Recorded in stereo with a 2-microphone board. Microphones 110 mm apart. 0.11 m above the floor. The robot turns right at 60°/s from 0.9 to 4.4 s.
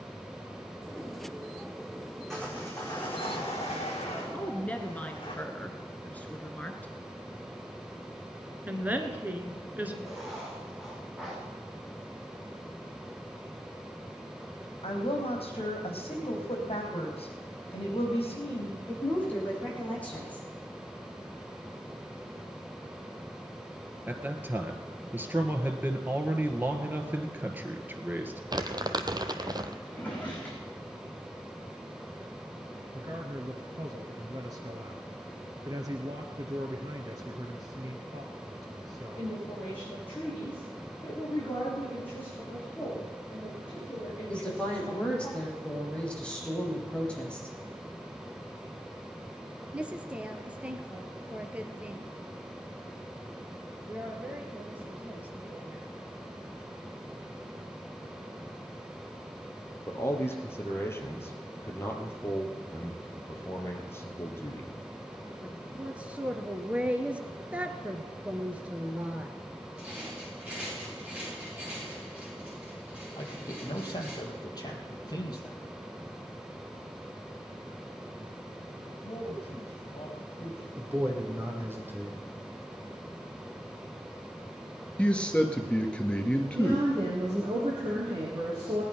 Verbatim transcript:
"Oh, never mind her," Eastwood remarked. And then he is... "I will not stir a single foot backwards, and it will be seen." It moved her with recollections. At that time, Nostromo had been already long enough in the country to raise... The gardener looked puzzled and let us go out. But as he locked the door behind us, we heard him seem thoughtful to himself. "In the formation of treaties, it will regard the interests of the whole, and in particular..." His defiant words, therefore, raised a storm of protest. Missus Dale is thankful for a good thing. There are very delicious meals in America. But all these considerations could not withhold him from performing a simple duty. What, what sort of a way is that for bones to lie? I could get no sense out of the chap who cleans them. What would you call him? The boy did not hesitate. He is said to be a Canadian too. Found in was an overturned paper of soil.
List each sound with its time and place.
2.3 s sawing: 5° left, 5 m; by 5.3 s 130° left, 5 m
4.3 s a woman speaking: 15° left (ahead or behind), 1.4 m
8.7 s a woman speaking: 15° right (ahead or behind), 1.5 m
10.0 s writing: 5° right (ahead or behind), 5 m
14.8 s a woman speaking: 60° left (ahead or behind), 4 m
18.9 s a woman speaking: 15° left (ahead or behind), 6.5 m
24.1 s a man speaking: 15° right (ahead or behind), 1.7 m
28.5 s crumpling: 40° right (ahead or behind), 1.1 m
29.8 s a drawer: 10° left (ahead or behind), 4 m
32.9 s a man speaking: 35° right (ahead or behind), 1.4 m
39.2 s a woman speaking: 15° left (ahead or behind), 6 m
44.3 s a woman speaking: 10° left (ahead or behind), 5.5 m
49.7 s a woman speaking: 10° right (ahead or behind), 1.6 m
53.9 s a woman speaking: 15° right (ahead or behind), 3 m
59.9 s a man speaking: 20° left (ahead or behind), 2 m
65.4 s a woman speaking: 15° right (ahead or behind), 1.3 m
69.8 s a rattle: 10° right (ahead or behind), 8.5 m
73.2 s a man speaking: 40° left (ahead or behind), 3.5 m
79.0 s a man speaking: 60° left (ahead or behind), 3.5 m
80.7 s a man speaking: 20° right (ahead or behind), 3.5 m
85.0 s a man speaking: 10° left (ahead or behind), 1.5 m
86.5 s a woman speaking: 40° right (ahead or behind), 3.5 m